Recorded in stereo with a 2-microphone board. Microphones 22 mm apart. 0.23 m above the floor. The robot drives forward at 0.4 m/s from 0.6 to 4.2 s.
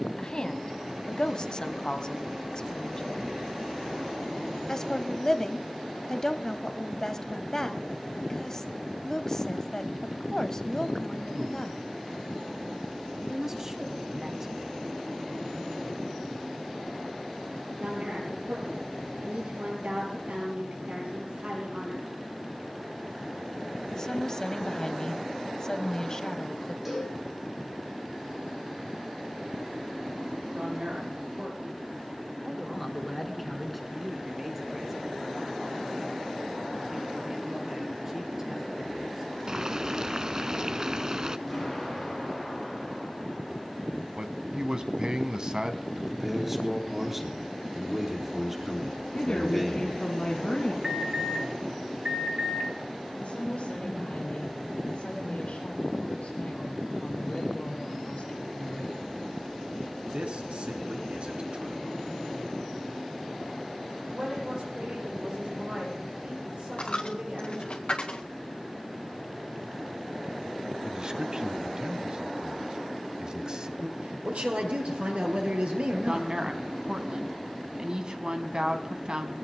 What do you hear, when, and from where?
0.2 s a woman speaking: 35° left (ahead or behind), 1.2 m
4.7 s a woman speaking: 25° left (ahead or behind), 1.0 m
11.1 s a man speaking: 70° left (ahead or behind), 8 m
13.3 s a woman speaking: 25° right (ahead or behind), 1.8 m
17.8 s a woman speaking: 75° right (ahead or behind), 5.5 m
23.9 s a woman speaking: 25° left (ahead or behind), 1.1 m
26.9 s a cowbell: 5° right (ahead or behind), 9.5 m
30.5 s a woman speaking: 65° right (ahead or behind), 9 m
32.4 s a man speaking: centre (ahead or behind), 3 m
33.9 s a man speaking: 20° right (ahead or behind), 4 m
39.5 s boiling: 30° right (ahead or behind), 0.5 m
41.5 s an explosion: 5° right (ahead or behind), 8.5 m
44.2 s a man speaking: 40° right (ahead or behind), 1.5 m
46.0 s a man speaking: 10° right (ahead or behind), 3.5 m
49.1 s a woman speaking: 50° left (ahead or behind), 2.5 m
50.8 s an alarm: 35° right (ahead or behind), 3.5 m
53.2 s a woman speaking: 65° left (ahead or behind), 6.5 m
60.1 s a man speaking: 60° right (ahead or behind), 3 m
64.0 s a woman speaking: 45° right (ahead or behind), 9.5 m
66.8 s a dropped coin: 55° left (ahead or behind), 1.9 m
70.8 s a man speaking: 35° right (ahead or behind), 1.2 m
73.8 s a man speaking: 75° right (ahead or behind), 4 m
76.0 s a woman speaking: 40° right (ahead or behind), 1.5 m